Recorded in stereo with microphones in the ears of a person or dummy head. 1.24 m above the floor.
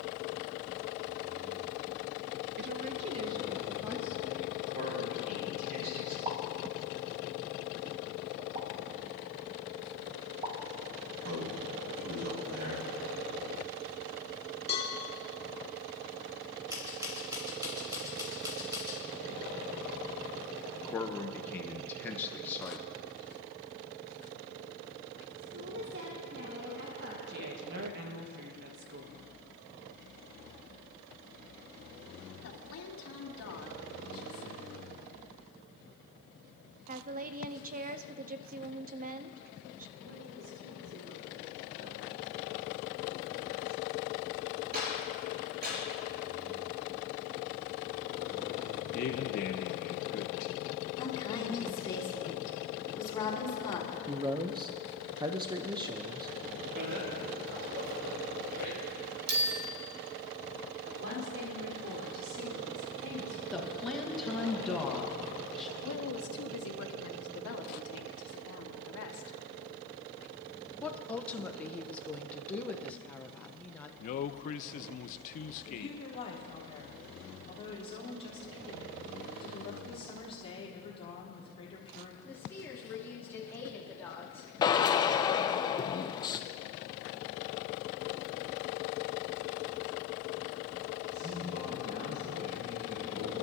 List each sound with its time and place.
2.6 s a woman speaking: 55° right (ahead or behind), 0.6 m; by 4.5 s 5° right (ahead or behind), 1.6 m
4.6 s a man speaking: 50° right (ahead or behind), 4 m
6.2 s a pop: 35° right (ahead or behind), 1.2 m
11.2 s a man speaking: 85° right, 2.5 m
14.7 s a cowbell: 30° left (ahead or behind), 1.8 m
16.7 s scissors: 25° right (ahead or behind), 2.5 m
20.8 s a man speaking: 10° left (ahead or behind), 0.8 m
25.4 s a woman speaking: 60° right (ahead or behind), 1.5 m
27.3 s a woman speaking: 60° right (ahead or behind), 1.5 m
32.4 s a woman speaking: 85° left, 2.5 m
36.9 s a woman speaking: 45° right (ahead or behind), 0.5 m
40.0 s a woman speaking: 60° right (ahead or behind), 4.5 m
44.7 s a gunshot: 60° right (ahead or behind), 5.5 m
48.9 s a man speaking: 45° left (ahead or behind), 0.7 m
51.0 s a woman speaking: 25° left (ahead or behind), 3 m
54.1 s a man speaking: 25° right (ahead or behind), 0.7 m
56.8 s a bicycle bell: 70° right (ahead or behind), 3.5 m
60.9 s a woman speaking: 70° right (ahead or behind), 4.5 m
63.5 s a woman speaking: 5° left (ahead or behind), 1.4 m
65.8 s a woman speaking: 80° left, 1.6 m
70.8 s a woman speaking: 5° left (ahead or behind), 0.8 m
74.0 s a man speaking: 45° left (ahead or behind), 0.6 m
75.7 s a woman speaking: 30° left (ahead or behind), 3.5 m
82.2 s a woman speaking: 10° left (ahead or behind), 3 m
84.6 s a drill: 20° left (ahead or behind), 0.6 m
91.1 s a man speaking: 40° right (ahead or behind), 5.5 m